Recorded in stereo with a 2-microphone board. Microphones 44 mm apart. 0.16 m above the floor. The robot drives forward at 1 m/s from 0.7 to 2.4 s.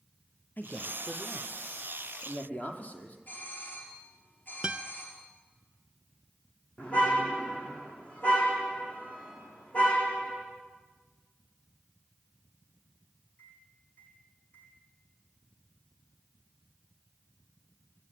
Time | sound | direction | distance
0.6 | a man speaking | 50° left (ahead or behind) | 3.5 m
3.3 | a doorbell | 45° left (ahead or behind) | 4.5 m
4.6 | a guitar | 20° right (ahead or behind) | 0.6 m
6.8 | a car horn | 30° left (ahead or behind) | 6 m
13.4 | a microwave | 45° left (ahead or behind) | 7 m